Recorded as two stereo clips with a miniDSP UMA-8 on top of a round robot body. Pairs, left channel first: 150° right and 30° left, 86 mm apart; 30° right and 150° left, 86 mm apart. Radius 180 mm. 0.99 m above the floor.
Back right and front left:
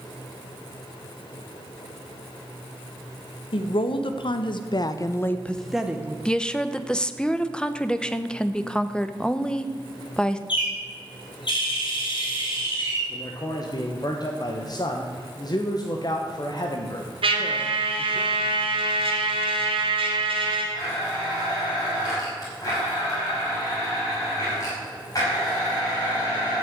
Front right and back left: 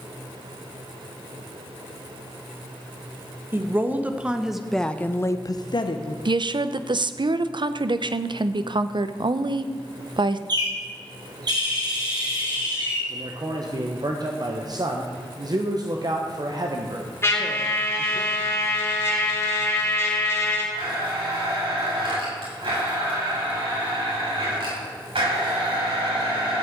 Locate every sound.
3.5 s a woman speaking: 145° right, 1.6 m; by 6.2 s 40° right, 1.0 m
6.2 s a woman speaking: 130° left, 0.9 m
10.5 s a bird: straight behind, 5.5 m
13.1 s a man speaking: straight behind, 1.4 m
17.2 s a trumpet: 30° left, 2.5 m
20.7 s a blender: 160° left, 5.5 m